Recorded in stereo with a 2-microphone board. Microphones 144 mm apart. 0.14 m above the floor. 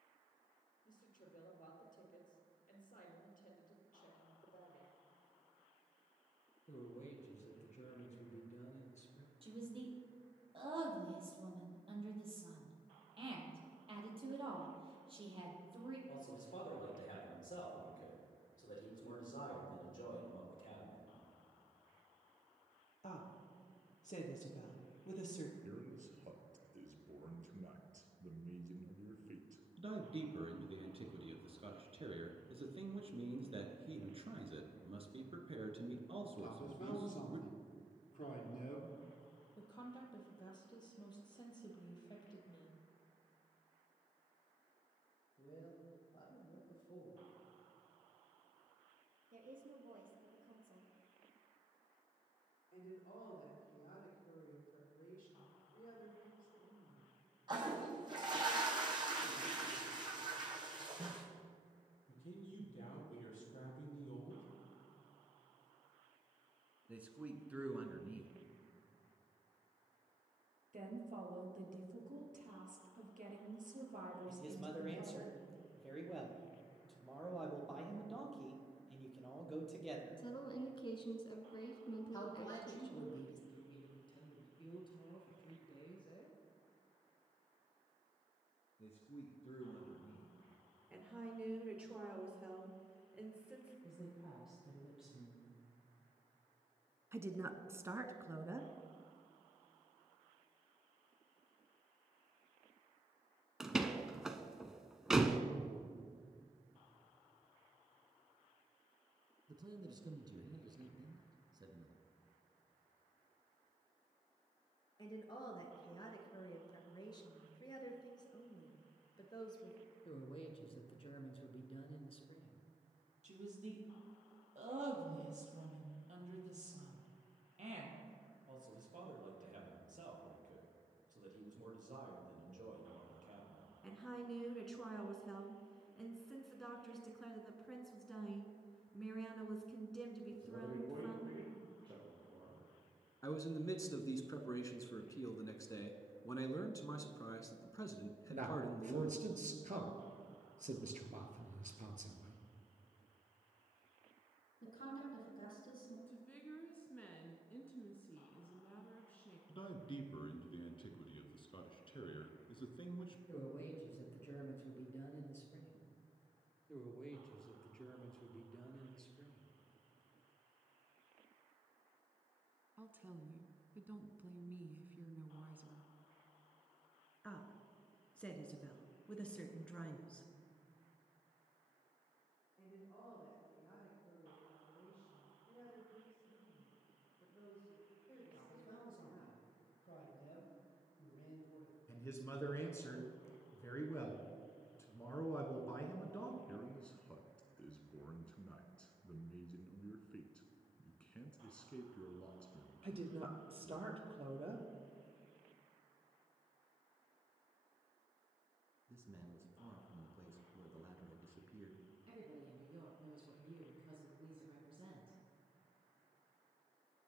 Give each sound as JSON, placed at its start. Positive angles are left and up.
{"t": 0.8, "sound": "a woman speaking", "side_deg": 65, "distance_m": 3.5}
{"t": 6.7, "sound": "a man speaking", "side_deg": 55, "distance_m": 3.0}
{"t": 9.4, "sound": "a woman speaking", "side_deg": -40, "distance_m": 4.5}
{"t": 16.1, "sound": "a man speaking", "side_deg": 65, "distance_m": 6.0}
{"t": 23.0, "sound": "a woman speaking", "side_deg": 55, "distance_m": 3.0}
{"t": 25.6, "sound": "a man speaking", "side_deg": -60, "distance_m": 2.5}
{"t": 29.8, "sound": "a man speaking", "side_deg": -40, "distance_m": 2.0}
{"t": 36.4, "sound": "a man speaking", "side_deg": 65, "distance_m": 3.5}
{"t": 39.6, "sound": "a woman speaking", "side_deg": 30, "distance_m": 3.0}
{"t": 45.4, "sound": "a man speaking", "side_deg": 35, "distance_m": 6.0}
{"t": 49.3, "sound": "a woman speaking", "side_deg": -70, "distance_m": 3.0}
{"t": 52.7, "sound": "a woman speaking", "side_deg": 65, "distance_m": 5.0}
{"t": 57.5, "sound": "a toilet flushing", "side_deg": -30, "distance_m": 2.5}
{"t": 62.1, "sound": "a man speaking", "side_deg": 55, "distance_m": 4.0}
{"t": 66.9, "sound": "a man speaking", "side_deg": -10, "distance_m": 1.8}
{"t": 70.7, "sound": "a woman speaking", "side_deg": -65, "distance_m": 3.5}
{"t": 74.3, "sound": "a man speaking", "side_deg": 0, "distance_m": 3.0}
{"t": 80.2, "sound": "a woman speaking", "side_deg": 35, "distance_m": 1.3}
{"t": 82.1, "sound": "a woman speaking", "side_deg": 30, "distance_m": 3.5}
{"t": 83.5, "sound": "a man speaking", "side_deg": 35, "distance_m": 2.0}
{"t": 88.8, "sound": "a man speaking", "side_deg": 45, "distance_m": 2.0}
{"t": 90.9, "sound": "a woman speaking", "side_deg": -10, "distance_m": 3.5}
{"t": 93.8, "sound": "a woman speaking", "side_deg": -5, "distance_m": 5.0}
{"t": 97.1, "sound": "a woman speaking", "side_deg": -20, "distance_m": 1.1}
{"t": 103.6, "sound": "a door slam", "side_deg": -5, "distance_m": 1.0}
{"t": 109.5, "sound": "a man speaking", "side_deg": -30, "distance_m": 1.3}
{"t": 115.0, "sound": "a woman speaking", "side_deg": 30, "distance_m": 2.5}
{"t": 120.0, "sound": "a man speaking", "side_deg": 40, "distance_m": 1.7}
{"t": 123.2, "sound": "a woman speaking", "side_deg": -55, "distance_m": 4.0}
{"t": 128.5, "sound": "a man speaking", "side_deg": -60, "distance_m": 4.0}
{"t": 133.8, "sound": "a woman speaking", "side_deg": 0, "distance_m": 1.7}
{"t": 140.3, "sound": "a man speaking", "side_deg": -30, "distance_m": 4.0}
{"t": 143.2, "sound": "a man speaking", "side_deg": 25, "distance_m": 1.1}
{"t": 148.3, "sound": "a man speaking", "side_deg": -60, "distance_m": 2.0}
{"t": 154.6, "sound": "a woman speaking", "side_deg": 70, "distance_m": 5.5}
{"t": 156.1, "sound": "a woman speaking", "side_deg": 10, "distance_m": 1.2}
{"t": 159.5, "sound": "a man speaking", "side_deg": 35, "distance_m": 1.5}
{"t": 163.3, "sound": "a man speaking", "side_deg": 15, "distance_m": 3.5}
{"t": 166.7, "sound": "a man speaking", "side_deg": 5, "distance_m": 2.5}
{"t": 172.8, "sound": "a woman speaking", "side_deg": -15, "distance_m": 1.0}
{"t": 177.2, "sound": "a woman speaking", "side_deg": 10, "distance_m": 1.9}
{"t": 182.6, "sound": "a woman speaking", "side_deg": 15, "distance_m": 6.0}
{"t": 188.3, "sound": "a man speaking", "side_deg": 65, "distance_m": 5.5}
{"t": 191.9, "sound": "a man speaking", "side_deg": 20, "distance_m": 1.9}
{"t": 196.5, "sound": "a man speaking", "side_deg": 10, "distance_m": 1.1}
{"t": 202.8, "sound": "a woman speaking", "side_deg": -40, "distance_m": 2.5}
{"t": 208.9, "sound": "a man speaking", "side_deg": -15, "distance_m": 1.8}
{"t": 212.1, "sound": "a woman speaking", "side_deg": -40, "distance_m": 2.0}